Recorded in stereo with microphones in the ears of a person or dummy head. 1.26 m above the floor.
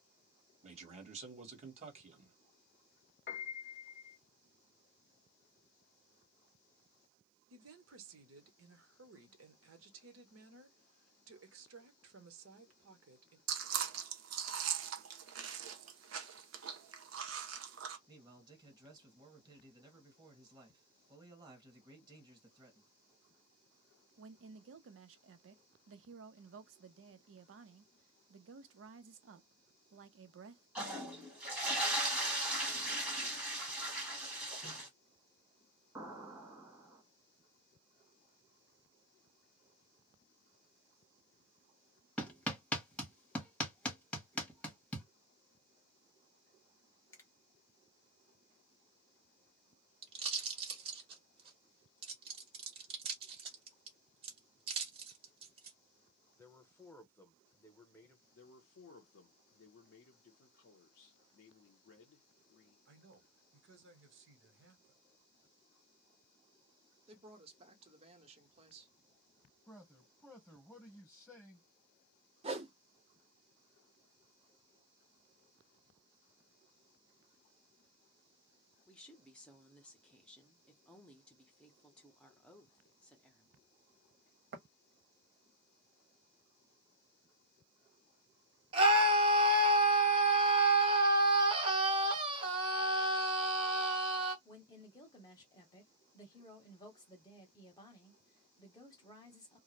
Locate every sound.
0.6 s a man speaking: 40° right (ahead or behind), 1.2 m
3.3 s a piano: 40° left (ahead or behind), 0.5 m
7.5 s a woman speaking: 75° right (ahead or behind), 1.0 m
13.5 s chewing: 75° right (ahead or behind), 0.6 m
18.1 s a man speaking: 25° right (ahead or behind), 1.4 m
24.2 s a woman speaking: 80° right, 0.6 m
30.8 s a toilet flushing: 5° right (ahead or behind), 1.1 m
36.0 s an explosion: 20° right (ahead or behind), 1.4 m
42.2 s hammering: 5° left (ahead or behind), 0.9 m
47.1 s a finger snap: 15° left (ahead or behind), 0.9 m
50.0 s a pop: 30° right (ahead or behind), 1.1 m
56.4 s a man speaking: 10° left (ahead or behind), 0.7 m
58.3 s a man speaking: 70° left (ahead or behind), 0.7 m
62.9 s a man speaking: 65° right (ahead or behind), 1.2 m
67.1 s a woman speaking: 30° right (ahead or behind), 1.0 m
69.7 s a man speaking: 5° left (ahead or behind), 0.9 m
72.4 s a whoosh: 30° right (ahead or behind), 0.5 m
78.9 s a woman speaking: 5° left (ahead or behind), 0.6 m
84.5 s tapping: 65° right (ahead or behind), 0.9 m
88.7 s a scream: 30° right (ahead or behind), 1.3 m
94.5 s a woman speaking: 20° left (ahead or behind), 0.8 m